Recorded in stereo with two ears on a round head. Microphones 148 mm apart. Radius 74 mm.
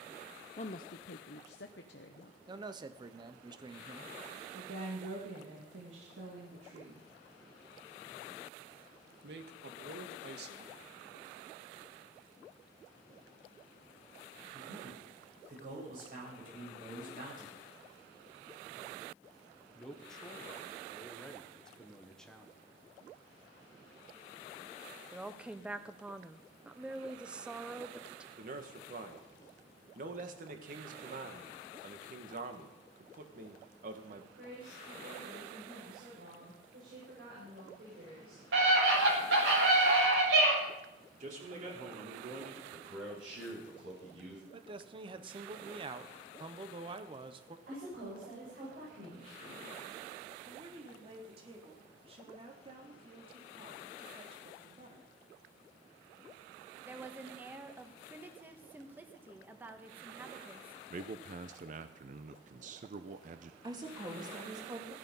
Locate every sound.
0.6 s a woman speaking: 40° left (ahead or behind), 0.6 m; by 2.4 s 70° left (ahead or behind), 1.2 m
2.5 s a man speaking: 25° right (ahead or behind), 0.8 m
4.5 s a woman speaking: 80° right, 2.5 m
9.2 s a man speaking: 70° right (ahead or behind), 1.6 m
14.5 s a man speaking: 55° right (ahead or behind), 8.5 m
19.8 s a man speaking: 5° left (ahead or behind), 1.3 m
25.1 s a woman speaking: 5° right (ahead or behind), 0.8 m
28.4 s a man speaking: 50° right (ahead or behind), 1.8 m
34.3 s a woman speaking: 60° right (ahead or behind), 6.5 m
38.5 s a scream: 85° right, 8 m
41.2 s a man speaking: 45° right (ahead or behind), 3.5 m
42.7 s a man speaking: 85° right, 9 m
44.5 s a man speaking: 30° right (ahead or behind), 1.0 m
47.7 s a woman speaking: 60° right (ahead or behind), 7.5 m
50.5 s a woman speaking: 35° right (ahead or behind), 3 m
56.8 s a woman speaking: 10° right (ahead or behind), 1.4 m
60.9 s a man speaking: 45° right (ahead or behind), 0.7 m
63.6 s a woman speaking: 25° right (ahead or behind), 2.5 m